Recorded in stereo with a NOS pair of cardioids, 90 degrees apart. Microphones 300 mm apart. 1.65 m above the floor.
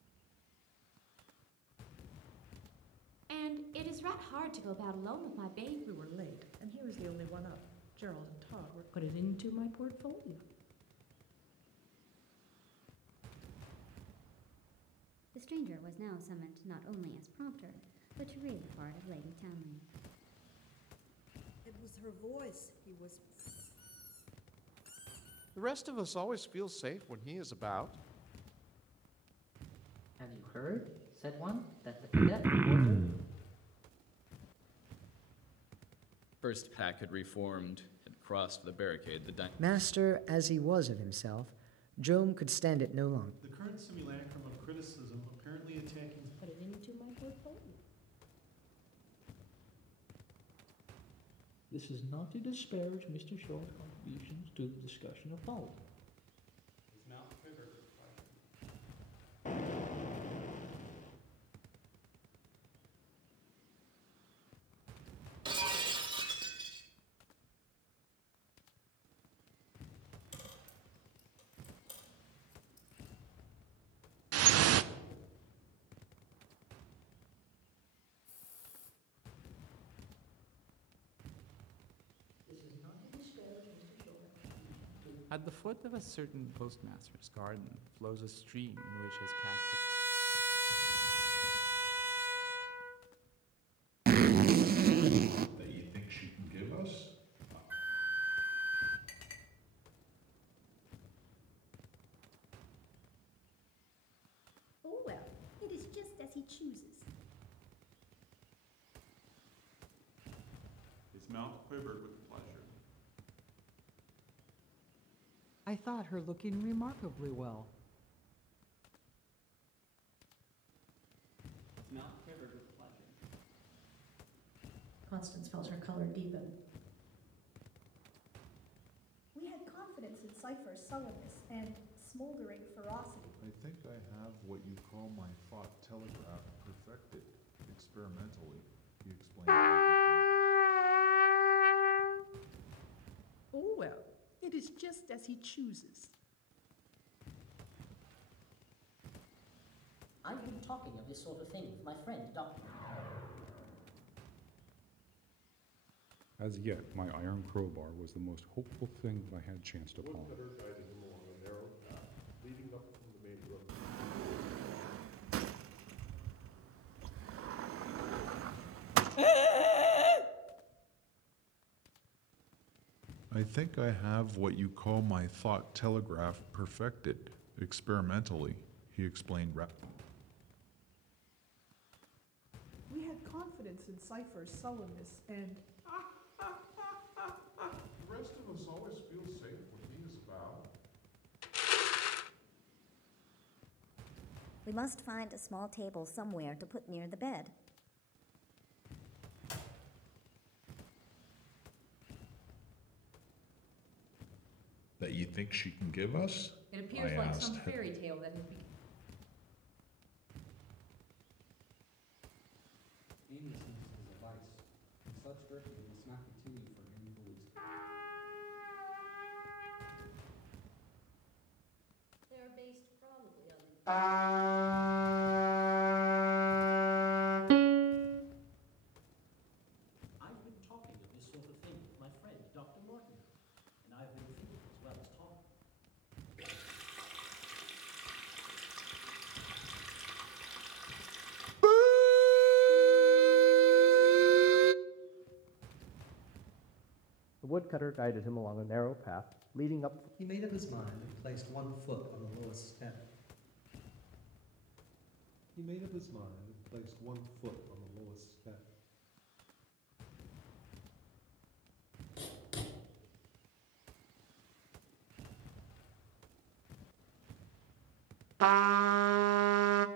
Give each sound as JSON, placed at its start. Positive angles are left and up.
{"t": 3.3, "sound": "a woman speaking", "azimuth_deg": -55, "distance_m": 1.7}
{"t": 5.9, "sound": "a woman speaking", "azimuth_deg": -45, "distance_m": 1.8}
{"t": 8.9, "sound": "a woman speaking", "azimuth_deg": 60, "distance_m": 1.0}
{"t": 15.3, "sound": "a woman speaking", "azimuth_deg": -35, "distance_m": 1.0}
{"t": 21.6, "sound": "a woman speaking", "azimuth_deg": 30, "distance_m": 1.2}
{"t": 23.3, "sound": "a squeak", "azimuth_deg": 30, "distance_m": 4.5}
{"t": 25.6, "sound": "a man speaking", "azimuth_deg": 0, "distance_m": 0.5}
{"t": 30.2, "sound": "a man speaking", "azimuth_deg": 10, "distance_m": 3.0}
{"t": 32.1, "sound": "throat clearing", "azimuth_deg": -5, "distance_m": 0.5}
{"t": 36.4, "sound": "a man speaking", "azimuth_deg": 50, "distance_m": 0.6}
{"t": 39.6, "sound": "a man speaking", "azimuth_deg": -50, "distance_m": 0.6}
{"t": 43.4, "sound": "a man speaking", "azimuth_deg": -60, "distance_m": 3.5}
{"t": 46.4, "sound": "a woman speaking", "azimuth_deg": 20, "distance_m": 1.5}
{"t": 51.7, "sound": "a man speaking", "azimuth_deg": 25, "distance_m": 1.2}
{"t": 56.9, "sound": "a man speaking", "azimuth_deg": 30, "distance_m": 4.5}
{"t": 59.5, "sound": "an explosion", "azimuth_deg": 25, "distance_m": 1.5}
{"t": 65.5, "sound": "breaking glass", "azimuth_deg": -15, "distance_m": 2.5}
{"t": 70.3, "sound": "a dropped coin", "azimuth_deg": 25, "distance_m": 4.0}
{"t": 74.3, "sound": "dripping", "azimuth_deg": -55, "distance_m": 0.7}
{"t": 78.2, "sound": "a hiss", "azimuth_deg": 60, "distance_m": 2.0}
{"t": 82.5, "sound": "a man speaking", "azimuth_deg": -70, "distance_m": 4.0}
{"t": 85.3, "sound": "a man speaking", "azimuth_deg": -60, "distance_m": 0.7}
{"t": 88.8, "sound": "a trumpet", "azimuth_deg": -5, "distance_m": 1.1}
{"t": 94.1, "sound": "a zipper", "azimuth_deg": -35, "distance_m": 0.6}
{"t": 95.6, "sound": "a man speaking", "azimuth_deg": -40, "distance_m": 3.0}
{"t": 97.7, "sound": "a flute", "azimuth_deg": -5, "distance_m": 0.5}
{"t": 99.1, "sound": "a clink", "azimuth_deg": 60, "distance_m": 3.0}
{"t": 104.8, "sound": "a woman speaking", "azimuth_deg": 45, "distance_m": 1.3}
{"t": 111.1, "sound": "a man speaking", "azimuth_deg": -70, "distance_m": 2.5}
{"t": 115.7, "sound": "a woman speaking", "azimuth_deg": 5, "distance_m": 0.5}
{"t": 121.8, "sound": "a man speaking", "azimuth_deg": -25, "distance_m": 2.5}
{"t": 125.1, "sound": "a woman speaking", "azimuth_deg": -60, "distance_m": 2.5}
{"t": 129.3, "sound": "a woman speaking", "azimuth_deg": 10, "distance_m": 3.5}
{"t": 133.4, "sound": "a man speaking", "azimuth_deg": -10, "distance_m": 1.6}
{"t": 139.5, "sound": "a trumpet", "azimuth_deg": 30, "distance_m": 0.5}
{"t": 143.5, "sound": "a woman speaking", "azimuth_deg": 50, "distance_m": 0.9}
{"t": 150.2, "sound": "a man speaking", "azimuth_deg": 15, "distance_m": 3.5}
{"t": 152.6, "sound": "a whoosh", "azimuth_deg": 15, "distance_m": 3.5}
{"t": 156.4, "sound": "a man speaking", "azimuth_deg": -30, "distance_m": 0.7}
{"t": 159.9, "sound": "a man speaking", "azimuth_deg": 25, "distance_m": 4.0}
{"t": 163.7, "sound": "a sliding door", "azimuth_deg": -50, "distance_m": 0.6}
{"t": 169.2, "sound": "a scream", "azimuth_deg": 25, "distance_m": 0.8}
{"t": 173.3, "sound": "a man speaking", "azimuth_deg": -55, "distance_m": 0.6}
{"t": 179.8, "sound": "a drawer", "azimuth_deg": -45, "distance_m": 3.0}
{"t": 182.9, "sound": "a woman speaking", "azimuth_deg": -10, "distance_m": 1.7}
{"t": 185.8, "sound": "laughter", "azimuth_deg": 50, "distance_m": 2.5}
{"t": 188.0, "sound": "a man speaking", "azimuth_deg": 55, "distance_m": 3.5}
{"t": 191.4, "sound": "crushing", "azimuth_deg": 60, "distance_m": 0.5}
{"t": 194.7, "sound": "a woman speaking", "azimuth_deg": 10, "distance_m": 0.6}
{"t": 199.5, "sound": "a clap", "azimuth_deg": 55, "distance_m": 3.5}
{"t": 205.0, "sound": "a man speaking", "azimuth_deg": 35, "distance_m": 0.9}
{"t": 206.7, "sound": "a woman speaking", "azimuth_deg": -50, "distance_m": 2.5}
{"t": 213.3, "sound": "a man speaking", "azimuth_deg": 30, "distance_m": 3.5}
{"t": 217.6, "sound": "a trumpet", "azimuth_deg": 30, "distance_m": 4.0}
{"t": 222.3, "sound": "a woman speaking", "azimuth_deg": -40, "distance_m": 3.0}
{"t": 223.9, "sound": "a trumpet", "azimuth_deg": 10, "distance_m": 3.5}
{"t": 227.5, "sound": "a piano", "azimuth_deg": -60, "distance_m": 0.9}
{"t": 230.2, "sound": "a man speaking", "azimuth_deg": 60, "distance_m": 3.5}
{"t": 236.4, "sound": "a running tap", "azimuth_deg": 0, "distance_m": 3.0}
{"t": 241.6, "sound": "a scream", "azimuth_deg": -45, "distance_m": 0.5}
{"t": 247.4, "sound": "a man speaking", "azimuth_deg": 10, "distance_m": 0.5}
{"t": 250.2, "sound": "a man speaking", "azimuth_deg": 30, "distance_m": 3.5}
{"t": 255.6, "sound": "a man speaking", "azimuth_deg": -20, "distance_m": 1.8}
{"t": 262.2, "sound": "writing", "azimuth_deg": 40, "distance_m": 4.0}
{"t": 268.4, "sound": "a trumpet", "azimuth_deg": -60, "distance_m": 1.0}